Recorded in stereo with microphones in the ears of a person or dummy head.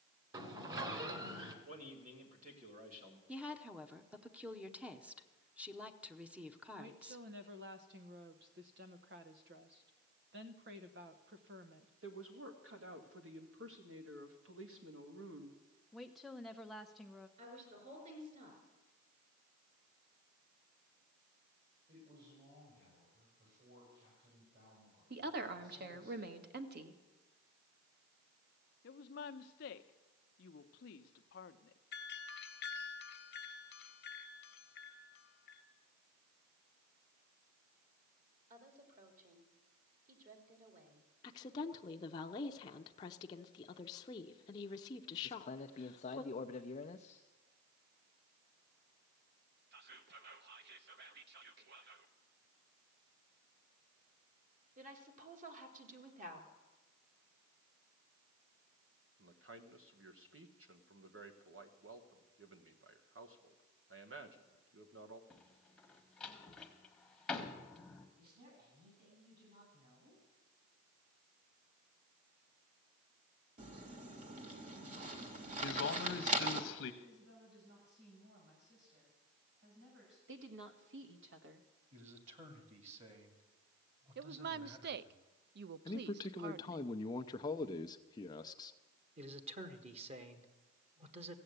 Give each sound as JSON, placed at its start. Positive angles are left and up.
{"t": 0.3, "sound": "a sliding door", "side_deg": -20, "distance_m": 1.9}
{"t": 1.6, "sound": "a man speaking", "side_deg": -45, "distance_m": 1.8}
{"t": 3.3, "sound": "a woman speaking", "side_deg": 0, "distance_m": 0.8}
{"t": 6.8, "sound": "a woman speaking", "side_deg": -60, "distance_m": 1.0}
{"t": 12.0, "sound": "a woman speaking", "side_deg": -75, "distance_m": 2.0}
{"t": 15.9, "sound": "a woman speaking", "side_deg": -5, "distance_m": 0.7}
{"t": 17.4, "sound": "a woman speaking", "side_deg": -40, "distance_m": 5.0}
{"t": 21.9, "sound": "a man speaking", "side_deg": -55, "distance_m": 6.0}
{"t": 25.1, "sound": "a woman speaking", "side_deg": -55, "distance_m": 1.4}
{"t": 28.8, "sound": "a woman speaking", "side_deg": 55, "distance_m": 0.7}
{"t": 31.9, "sound": "a doorbell", "side_deg": 60, "distance_m": 1.1}
{"t": 38.5, "sound": "a woman speaking", "side_deg": -45, "distance_m": 2.5}
{"t": 41.2, "sound": "a woman speaking", "side_deg": 35, "distance_m": 0.6}
{"t": 45.2, "sound": "a man speaking", "side_deg": 30, "distance_m": 0.5}
{"t": 49.7, "sound": "whispering", "side_deg": -60, "distance_m": 1.1}
{"t": 54.8, "sound": "a woman speaking", "side_deg": -40, "distance_m": 1.9}
{"t": 59.2, "sound": "a man speaking", "side_deg": -70, "distance_m": 1.1}
{"t": 65.3, "sound": "a door slam", "side_deg": 0, "distance_m": 1.4}
{"t": 68.2, "sound": "a man speaking", "side_deg": -50, "distance_m": 9.0}
{"t": 73.6, "sound": "crumpling", "side_deg": -45, "distance_m": 1.4}
{"t": 75.6, "sound": "a man speaking", "side_deg": 80, "distance_m": 1.2}
{"t": 77.0, "sound": "a woman speaking", "side_deg": -80, "distance_m": 7.5}
{"t": 80.3, "sound": "a woman speaking", "side_deg": -70, "distance_m": 1.5}
{"t": 81.9, "sound": "a man speaking", "side_deg": -35, "distance_m": 2.5}
{"t": 84.2, "sound": "a woman speaking", "side_deg": -55, "distance_m": 0.5}
{"t": 85.8, "sound": "a man speaking", "side_deg": 20, "distance_m": 0.7}
{"t": 89.2, "sound": "a man speaking", "side_deg": -30, "distance_m": 1.5}